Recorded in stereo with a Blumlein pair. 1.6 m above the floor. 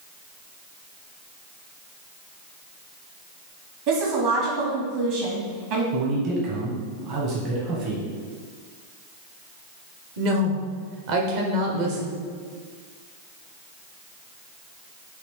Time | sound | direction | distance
3.9 | a woman speaking | 45° right | 1.9 m
5.9 | a man speaking | 35° right | 1.4 m
10.2 | a woman speaking | 50° right | 1.1 m